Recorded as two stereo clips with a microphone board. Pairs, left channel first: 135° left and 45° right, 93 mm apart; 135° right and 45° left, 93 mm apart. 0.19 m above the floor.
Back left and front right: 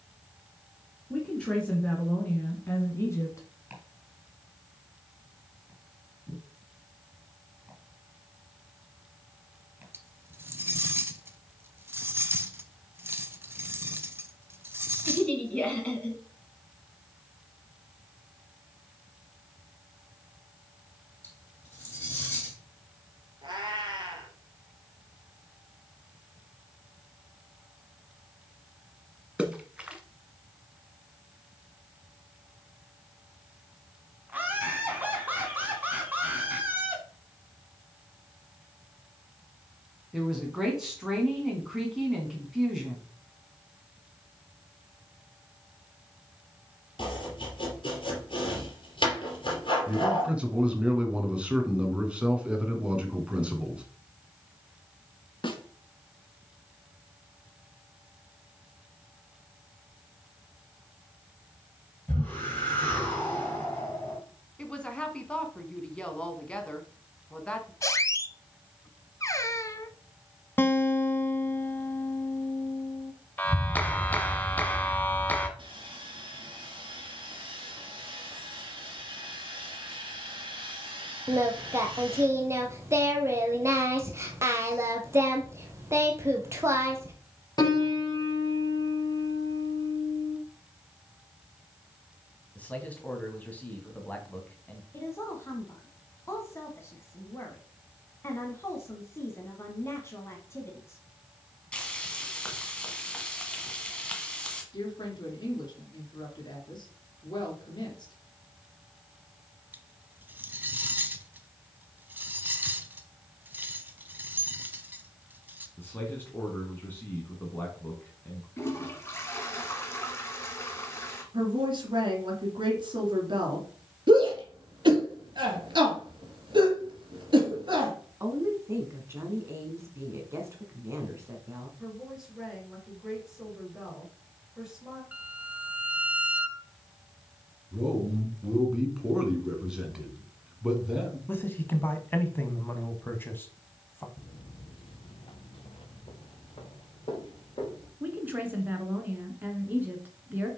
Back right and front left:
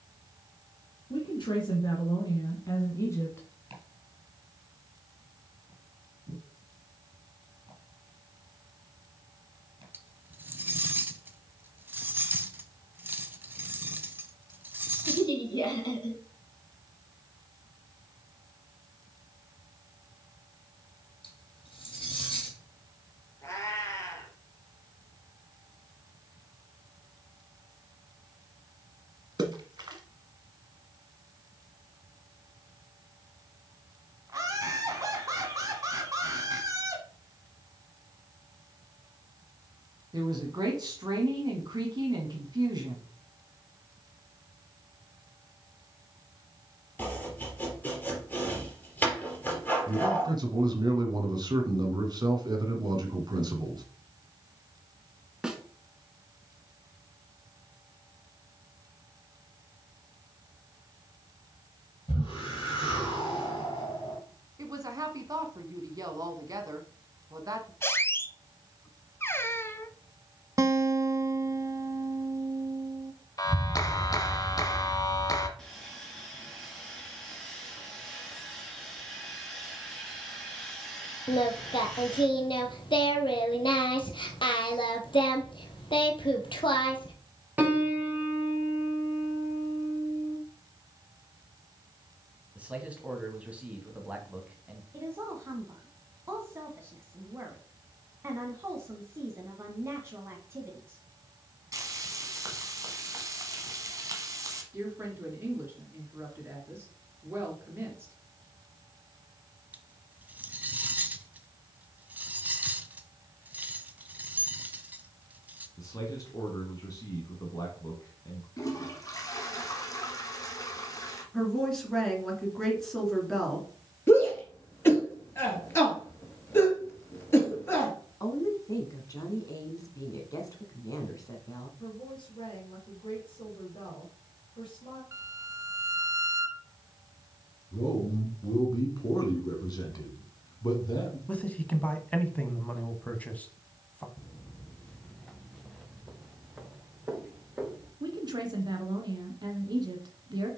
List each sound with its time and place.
1.1 s a woman speaking: 145° right, 2.0 m; by 3.5 s 170° left, 1.4 m
3.7 s chopping: 25° left, 3.5 m
9.9 s cutlery clinking: 5° right, 0.6 m
15.1 s a woman speaking: 150° right, 2 m
21.2 s cutlery clinking: 160° right, 3.5 m
23.4 s a cat meowing: 75° right, 1.9 m
29.4 s a splash: 30° left, 1.0 m
34.3 s laughter: 15° left, 1.7 m
40.1 s a woman speaking: 40° left, 1.7 m
47.0 s chopping: 155° left, 3 m
49.9 s a man speaking: 30° left, 1.6 m
55.4 s a snare drum: 125° left, 1.1 m
62.1 s a whoosh: 155° right, 4 m
64.6 s a woman speaking: 60° left, 1.4 m
67.8 s a squeak: 170° left, 0.6 m
70.6 s a guitar: 80° left, 0.6 m
73.4 s a clap: 160° right, 1.0 m
75.6 s sawing: 55° right, 2.5 m
81.3 s singing: 105° right, 1.3 m
87.6 s a piano: 110° left, 1.8 m
92.5 s a man speaking: 95° left, 1.6 m
94.9 s a woman speaking: 90° left, 1.2 m
101.7 s frying: 65° left, 1.4 m
104.7 s a woman speaking: 110° left, 2.5 m
109.7 s cutlery clinking: 5° right, 0.6 m
115.8 s a man speaking: 165° right, 1.7 m
118.6 s a toilet flushing: 170° right, 1.5 m
121.3 s a woman speaking: 50° right, 2.5 m
124.1 s a shout: 70° right, 3 m
128.2 s a woman speaking: 95° right, 1.8 m
131.8 s a woman speaking: 130° right, 3.5 m
135.1 s a violin: 20° left, 0.5 m
137.7 s a man speaking: 125° right, 2 m
141.3 s a man speaking: 170° left, 1.1 m
144.2 s footsteps: 175° left, 0.7 m; by 147.9 s 125° left, 3 m
148.0 s a woman speaking: 20° left, 1.8 m